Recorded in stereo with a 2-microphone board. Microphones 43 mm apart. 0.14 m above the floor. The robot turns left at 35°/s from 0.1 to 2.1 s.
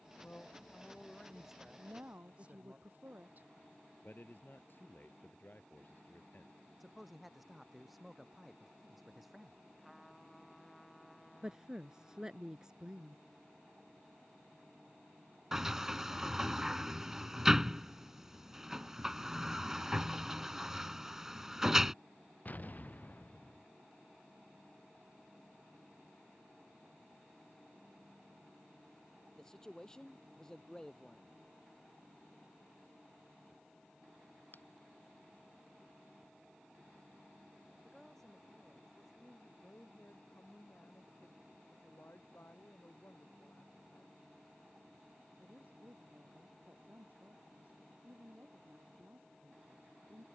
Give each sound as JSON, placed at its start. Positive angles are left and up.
{"t": 0.2, "sound": "a man speaking", "azimuth_deg": 40}
{"t": 1.8, "sound": "a woman speaking", "side_deg": -30}
{"t": 4.0, "sound": "a man speaking", "side_deg": 55}
{"t": 6.8, "sound": "a man speaking", "side_deg": -5}
{"t": 9.8, "sound": "a trumpet", "side_deg": 5}
{"t": 11.4, "sound": "a woman speaking", "side_deg": -15}
{"t": 15.5, "sound": "a sliding door", "side_deg": -10}
{"t": 22.4, "sound": "an explosion", "side_deg": 45}
{"t": 29.4, "sound": "a man speaking", "side_deg": 15}
{"t": 34.5, "sound": "a finger snap", "side_deg": 45}
{"t": 37.8, "sound": "a woman speaking", "side_deg": 5}
{"t": 39.2, "sound": "a woman speaking", "side_deg": 65}
{"t": 45.4, "sound": "a woman speaking", "side_deg": -40}